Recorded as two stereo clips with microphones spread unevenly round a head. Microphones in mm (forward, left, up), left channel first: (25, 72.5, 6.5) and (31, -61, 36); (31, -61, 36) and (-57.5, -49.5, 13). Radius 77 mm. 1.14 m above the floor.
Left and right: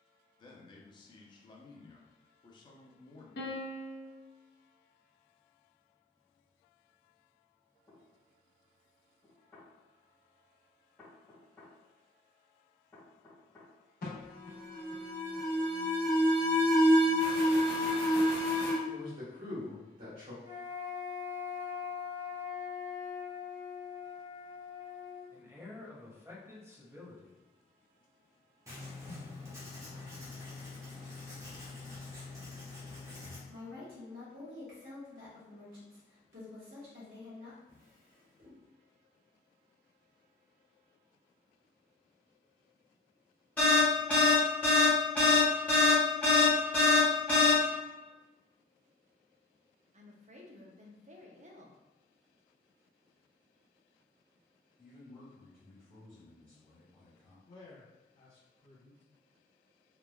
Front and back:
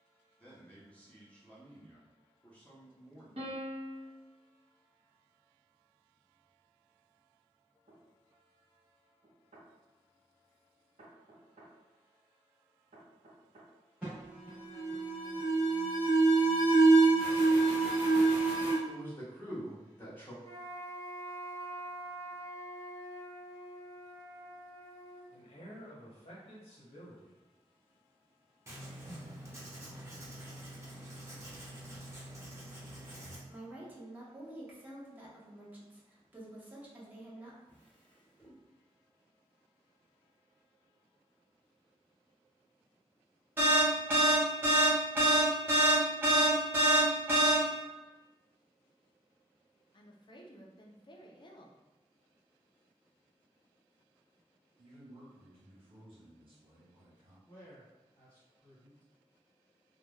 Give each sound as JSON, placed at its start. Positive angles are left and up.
{"t": 0.4, "sound": "a man speaking", "azimuth_deg": 80, "distance_m": 0.6}
{"t": 3.4, "sound": "a piano", "azimuth_deg": 120, "distance_m": 0.6}
{"t": 7.9, "sound": "knocking", "azimuth_deg": 175, "distance_m": 0.9}
{"t": 14.0, "sound": "an alarm", "azimuth_deg": 95, "distance_m": 1.2}
{"t": 18.9, "sound": "a man speaking", "azimuth_deg": -80, "distance_m": 1.3}
{"t": 20.4, "sound": "a flute", "azimuth_deg": -50, "distance_m": 1.3}
{"t": 25.3, "sound": "a man speaking", "azimuth_deg": -15, "distance_m": 0.8}
{"t": 28.7, "sound": "writing", "azimuth_deg": -160, "distance_m": 0.8}
{"t": 33.5, "sound": "a woman speaking", "azimuth_deg": -120, "distance_m": 1.1}
{"t": 37.7, "sound": "a drawer", "azimuth_deg": -75, "distance_m": 1.4}
{"t": 43.6, "sound": "an alarm", "azimuth_deg": 150, "distance_m": 0.8}
{"t": 49.9, "sound": "a woman speaking", "azimuth_deg": -45, "distance_m": 0.5}
{"t": 54.8, "sound": "a man speaking", "azimuth_deg": 160, "distance_m": 1.1}
{"t": 57.5, "sound": "a man speaking", "azimuth_deg": 65, "distance_m": 1.6}